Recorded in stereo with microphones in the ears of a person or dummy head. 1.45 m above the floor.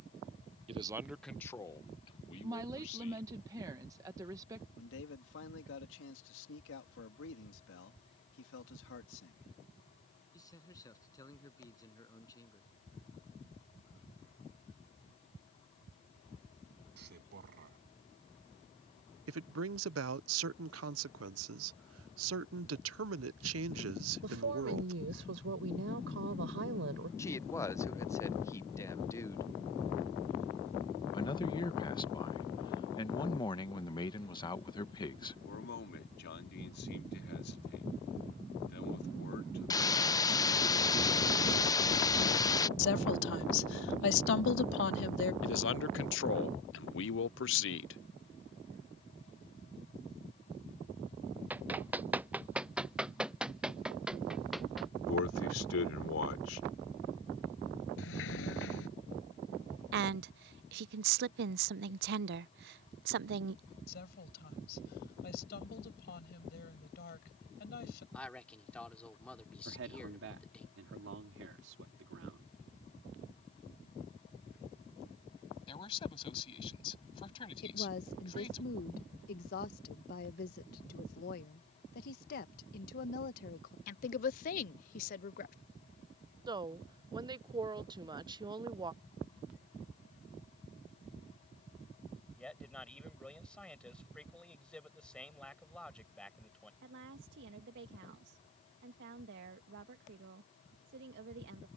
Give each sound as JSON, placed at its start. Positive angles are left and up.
{"t": 0.7, "sound": "a man speaking", "side_deg": -35}
{"t": 2.4, "sound": "a woman speaking", "side_deg": -20}
{"t": 4.7, "sound": "a man speaking", "side_deg": 75}
{"t": 10.3, "sound": "a man speaking", "side_deg": 25}
{"t": 17.0, "sound": "a man speaking", "side_deg": -60}
{"t": 19.3, "sound": "a man speaking", "side_deg": -80}
{"t": 24.2, "sound": "a woman speaking", "side_deg": -85}
{"t": 27.2, "sound": "a woman speaking", "side_deg": 20}
{"t": 31.1, "sound": "a man speaking", "side_deg": 25}
{"t": 35.5, "sound": "a man speaking", "side_deg": 65}
{"t": 39.7, "sound": "a hiss", "side_deg": 20}
{"t": 42.8, "sound": "a woman speaking", "side_deg": 75}
{"t": 45.4, "sound": "a man speaking", "side_deg": 70}
{"t": 51.5, "sound": "running footsteps", "side_deg": -10}
{"t": 55.1, "sound": "a man speaking", "side_deg": 85}
{"t": 58.0, "sound": "a sliding door", "side_deg": 75}
{"t": 59.9, "sound": "a woman speaking", "side_deg": -65}
{"t": 63.9, "sound": "a woman speaking", "side_deg": 60}
{"t": 68.1, "sound": "a man speaking", "side_deg": 5}
{"t": 69.7, "sound": "a man speaking", "side_deg": -80}
{"t": 75.7, "sound": "a man speaking", "side_deg": 30}
{"t": 77.6, "sound": "a woman speaking", "side_deg": 55}
{"t": 83.9, "sound": "a woman speaking", "side_deg": 50}
{"t": 86.5, "sound": "a woman speaking", "side_deg": -20}
{"t": 92.4, "sound": "a man speaking", "side_deg": 10}
{"t": 96.8, "sound": "a woman speaking", "side_deg": -65}